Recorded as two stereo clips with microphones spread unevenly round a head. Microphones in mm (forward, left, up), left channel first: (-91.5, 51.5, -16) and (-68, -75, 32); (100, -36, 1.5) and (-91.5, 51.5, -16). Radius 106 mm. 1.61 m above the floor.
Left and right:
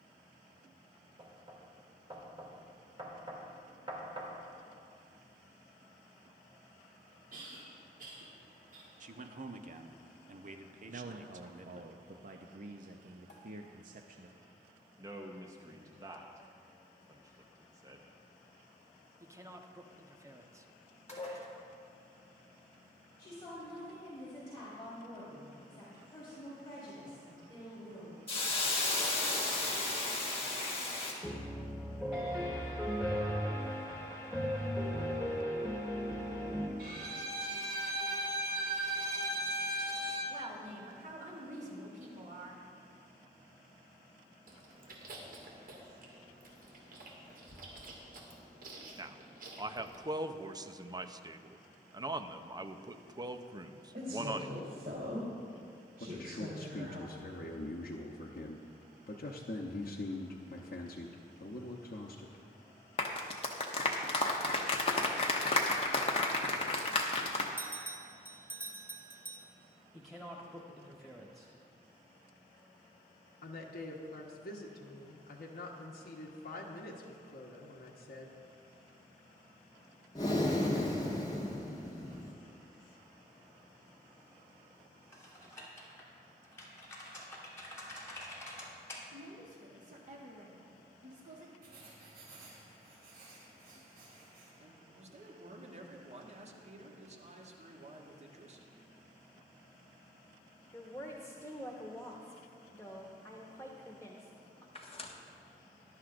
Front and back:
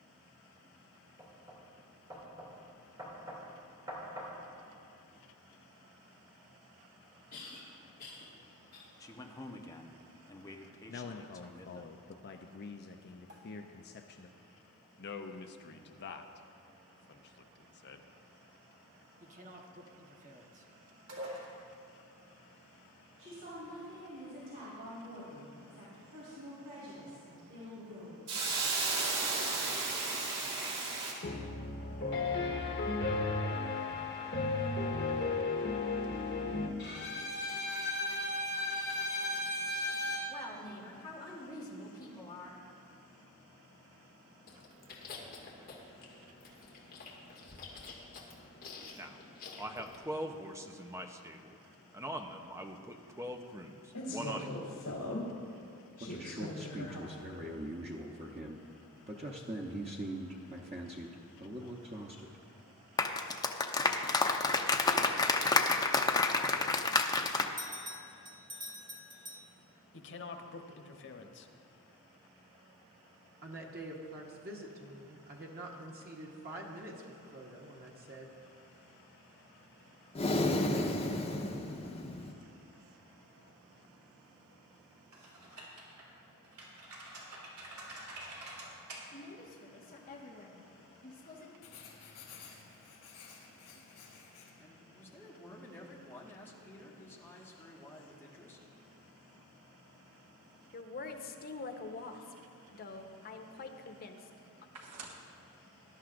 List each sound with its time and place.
1.2 s knocking: 130° right, 2.5 m
7.3 s a cough: 75° right, 1.9 m
9.0 s a man speaking: 100° right, 0.9 m
10.9 s a man speaking: 70° right, 0.5 m
13.3 s a pop: 130° left, 2 m
15.0 s a man speaking: 30° right, 0.8 m
19.2 s a woman speaking: 145° right, 1.2 m
21.1 s dishes clattering: 140° left, 3.5 m
23.2 s a woman speaking: 160° left, 4 m
28.3 s a hiss: 150° left, 3 m
31.2 s a piano: 5° right, 1.2 m
36.8 s a violin: 70° right, 4 m
40.3 s a woman speaking: 95° right, 3 m
44.5 s chewing: 75° right, 2 m
49.0 s a man speaking: 125° right, 0.7 m
53.9 s a woman speaking: 40° right, 3 m
56.0 s a man speaking: 95° left, 0.8 m
63.0 s a clap: 35° left, 0.7 m
67.6 s a bell: 135° right, 1.3 m
69.9 s a woman speaking: 10° left, 1.0 m
73.4 s a woman speaking: 110° left, 1.2 m
80.2 s breathing: 20° left, 0.9 m
85.1 s typing on a keyboard: straight behind, 3 m
89.1 s a woman speaking: 75° right, 1.5 m
91.6 s writing: 45° right, 3.5 m
94.6 s a man speaking: 105° right, 1.6 m
100.7 s a woman speaking: 15° left, 0.9 m
104.8 s tearing paper: 150° left, 1.6 m